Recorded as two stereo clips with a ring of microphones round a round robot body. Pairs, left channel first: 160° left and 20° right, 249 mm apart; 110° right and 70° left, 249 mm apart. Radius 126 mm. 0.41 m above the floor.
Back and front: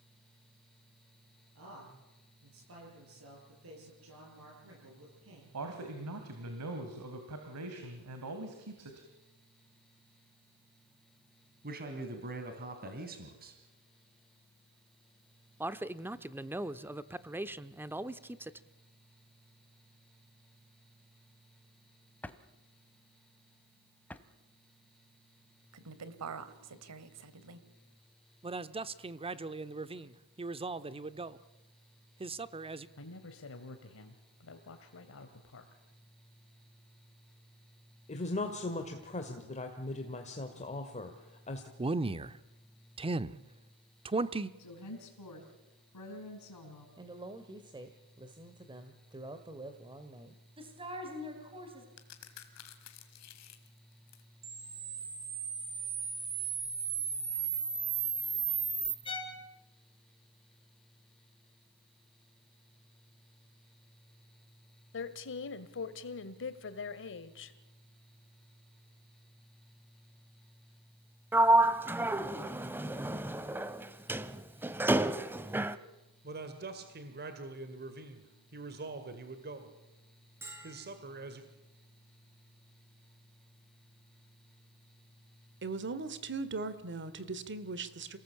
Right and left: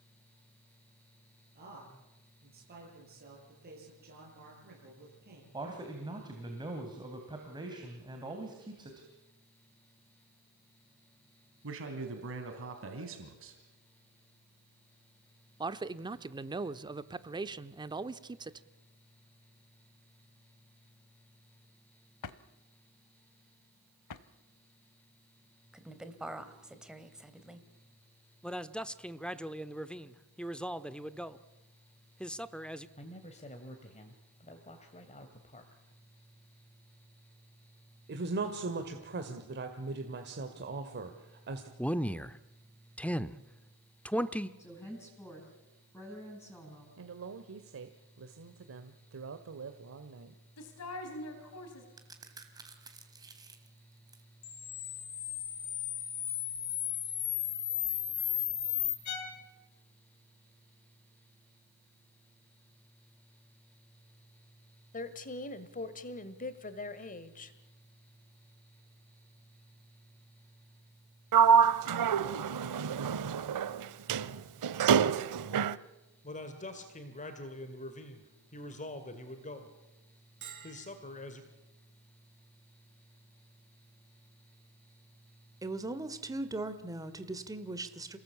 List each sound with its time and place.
1.6 s a man speaking: 15° left, 9 m
5.5 s a man speaking: 5° right, 3 m
11.6 s a man speaking: 30° left, 3 m
15.6 s a man speaking: 40° left, 0.8 m
22.2 s a drawer: 120° right, 1.0 m
25.7 s a woman speaking: 20° right, 2.5 m
28.4 s a man speaking: 30° right, 0.9 m
33.0 s a man speaking: 175° right, 2 m
38.1 s a woman speaking: 100° left, 1.9 m
41.8 s a man speaking: 35° right, 0.8 m
44.6 s a woman speaking: 165° left, 5.5 m
47.0 s a man speaking: 45° left, 1.5 m
50.6 s a woman speaking: 90° right, 3.5 m
52.0 s a crack: 140° left, 2.5 m
54.4 s a camera shutter: 85° right, 2.5 m
59.0 s a violin: 130° right, 3 m
64.9 s a woman speaking: 170° right, 1.8 m
71.3 s a sliding door: 60° left, 0.8 m
76.2 s a man speaking: 60° right, 2 m
80.4 s a bell: 60° left, 5.5 m
85.6 s a woman speaking: 5° right, 1.7 m